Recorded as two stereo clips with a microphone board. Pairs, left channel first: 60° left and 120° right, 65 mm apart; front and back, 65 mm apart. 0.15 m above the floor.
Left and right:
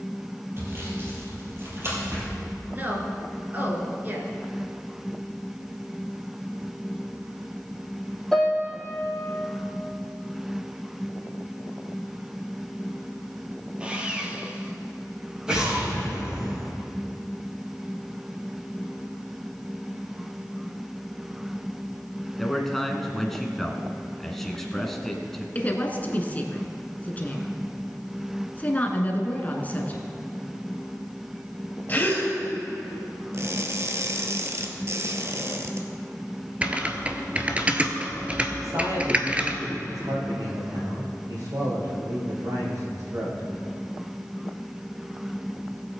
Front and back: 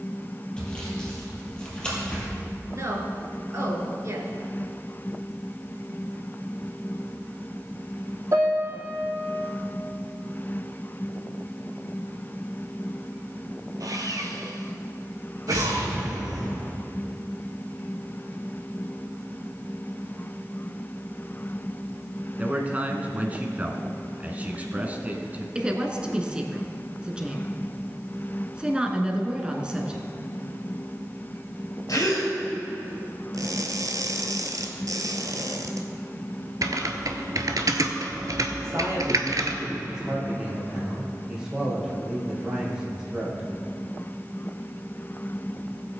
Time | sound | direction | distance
0.6 | sawing | 75° right | 3.5 m
2.7 | a woman speaking | 165° right | 2 m
8.3 | a piano | 145° left | 4 m
13.8 | sawing | 170° left | 1.5 m
15.5 | an explosion | 165° left | 4.5 m
22.4 | a man speaking | 140° left | 1.3 m
25.6 | a woman speaking | 110° left | 1.4 m
31.9 | a gasp | straight ahead | 3 m
33.3 | crushing | 160° right | 1.0 m
36.6 | typing on a keyboard | 175° left | 0.9 m
38.6 | a man speaking | 140° right | 3.5 m
39.9 | a man speaking | 100° right | 4 m